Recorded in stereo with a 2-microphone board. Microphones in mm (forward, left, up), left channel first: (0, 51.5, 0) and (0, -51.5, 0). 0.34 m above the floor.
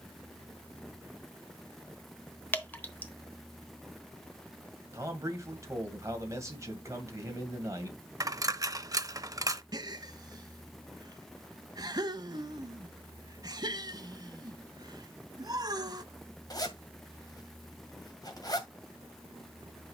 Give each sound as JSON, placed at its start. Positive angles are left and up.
{"t": 2.5, "sound": "dripping", "side_deg": 20, "distance_m": 1.0}
{"t": 4.9, "sound": "a man speaking", "side_deg": -30, "distance_m": 1.8}
{"t": 8.2, "sound": "a dropped coin", "side_deg": -35, "distance_m": 0.6}
{"t": 9.7, "sound": "a gasp", "side_deg": -40, "distance_m": 0.8}
{"t": 16.5, "sound": "a zipper", "side_deg": 40, "distance_m": 1.7}